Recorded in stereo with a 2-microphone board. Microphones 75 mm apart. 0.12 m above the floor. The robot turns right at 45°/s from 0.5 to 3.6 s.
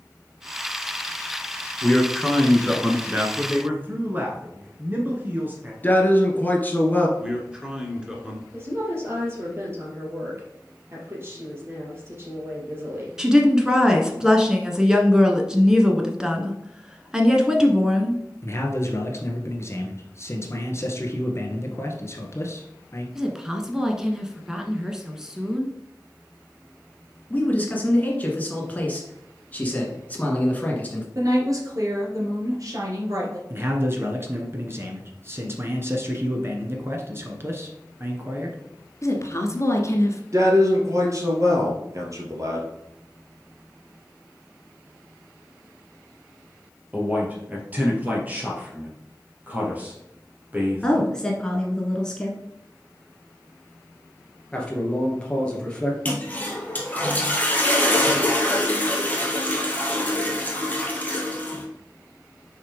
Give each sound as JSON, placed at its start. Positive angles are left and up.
{"t": 1.8, "sound": "a man speaking", "side_deg": 10, "distance_m": 1.2}
{"t": 3.4, "sound": "a man speaking", "side_deg": -30, "distance_m": 1.3}
{"t": 5.8, "sound": "a man speaking", "side_deg": 25, "distance_m": 1.6}
{"t": 7.2, "sound": "a man speaking", "side_deg": -10, "distance_m": 1.8}
{"t": 8.5, "sound": "a woman speaking", "side_deg": -35, "distance_m": 3.0}
{"t": 13.2, "sound": "a woman speaking", "side_deg": -10, "distance_m": 1.1}
{"t": 18.4, "sound": "a man speaking", "side_deg": 35, "distance_m": 1.5}
{"t": 23.1, "sound": "a woman speaking", "side_deg": -5, "distance_m": 1.1}
{"t": 27.3, "sound": "a man speaking", "side_deg": 20, "distance_m": 1.6}
{"t": 31.1, "sound": "a woman speaking", "side_deg": -50, "distance_m": 2.5}
{"t": 33.5, "sound": "a man speaking", "side_deg": -30, "distance_m": 1.4}
{"t": 39.0, "sound": "a woman speaking", "side_deg": 40, "distance_m": 1.4}
{"t": 40.3, "sound": "a man speaking", "side_deg": -45, "distance_m": 2.0}
{"t": 46.9, "sound": "a man speaking", "side_deg": -20, "distance_m": 2.5}
{"t": 50.8, "sound": "a woman speaking", "side_deg": 10, "distance_m": 1.1}
{"t": 54.5, "sound": "a man speaking", "side_deg": 15, "distance_m": 2.0}
{"t": 56.0, "sound": "a toilet flushing", "side_deg": 20, "distance_m": 1.4}